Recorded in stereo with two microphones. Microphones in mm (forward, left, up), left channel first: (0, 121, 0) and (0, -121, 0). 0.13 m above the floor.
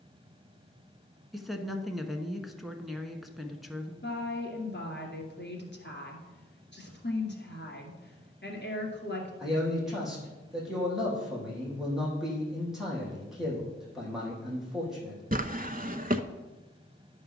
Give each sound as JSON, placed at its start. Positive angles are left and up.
{"t": 1.3, "sound": "a woman speaking", "side_deg": 0, "distance_m": 1.1}
{"t": 4.0, "sound": "a woman speaking", "side_deg": 45, "distance_m": 2.5}
{"t": 9.4, "sound": "a man speaking", "side_deg": 0, "distance_m": 4.5}
{"t": 15.3, "sound": "a drawer", "side_deg": -35, "distance_m": 0.5}